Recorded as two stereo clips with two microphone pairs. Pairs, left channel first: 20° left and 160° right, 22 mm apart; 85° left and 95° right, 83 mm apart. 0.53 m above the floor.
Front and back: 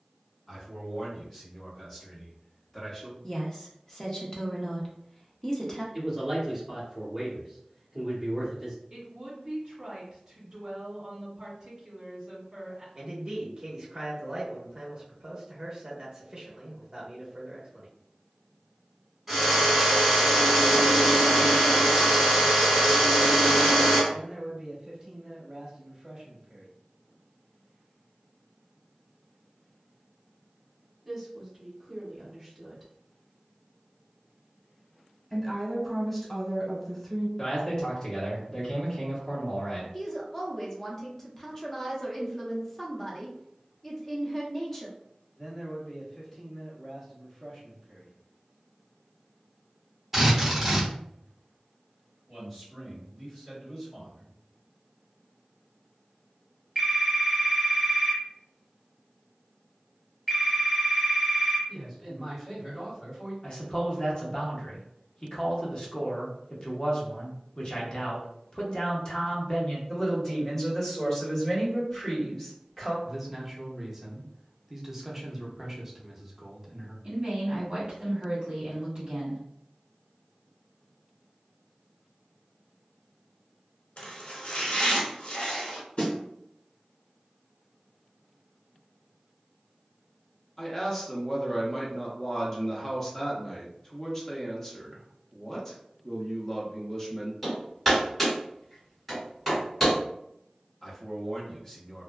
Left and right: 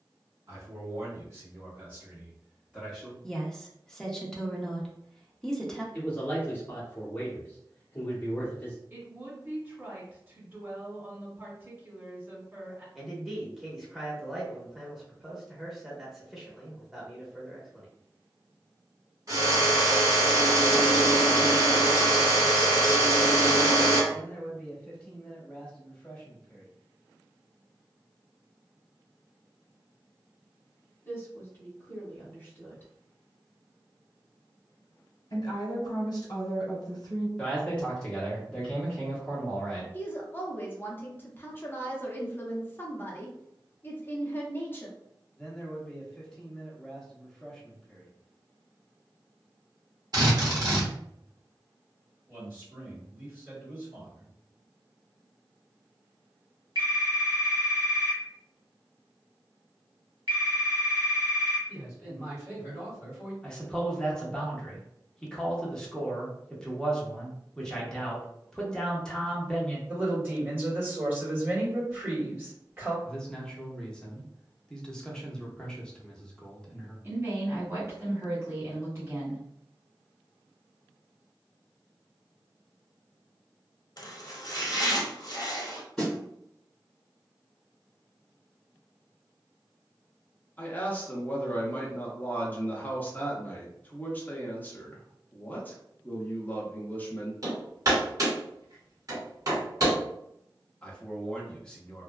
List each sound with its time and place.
0.5 s a man speaking: 60° right, 1.9 m; by 3.1 s 15° right, 1.2 m
3.2 s a woman speaking: 5° left, 0.6 m
5.9 s a man speaking: 135° left, 1.1 m
8.9 s a woman speaking: 140° right, 1.6 m
12.9 s a man speaking: 175° right, 0.7 m
19.3 s a drill: 75° right, 1.6 m
24.1 s a man speaking: 155° left, 0.9 m
31.1 s a woman speaking: 120° left, 1.1 m
35.3 s a woman speaking: 105° left, 1.2 m
37.4 s a man speaking: 25° left, 1.0 m
39.9 s a woman speaking: 70° left, 0.7 m
45.4 s a man speaking: 10° left, 0.9 m
50.1 s a drill: 80° right, 1.1 m
52.3 s a man speaking: 35° right, 1.6 m
56.8 s a phone ringing: 80° right, 1.1 m
61.7 s a man speaking: 50° right, 1.9 m
63.4 s a man speaking: 5° left, 0.8 m
69.9 s a woman speaking: 45° right, 1.6 m
73.0 s a man speaking: 150° left, 0.7 m
77.0 s a woman speaking: 135° right, 1.5 m
84.0 s chopping: 50° left, 0.8 m
86.0 s a snare drum: straight ahead, 1.6 m
90.6 s a man speaking: 50° left, 0.6 m
97.4 s hammering: 65° right, 1.6 m
100.8 s a man speaking: 20° left, 0.7 m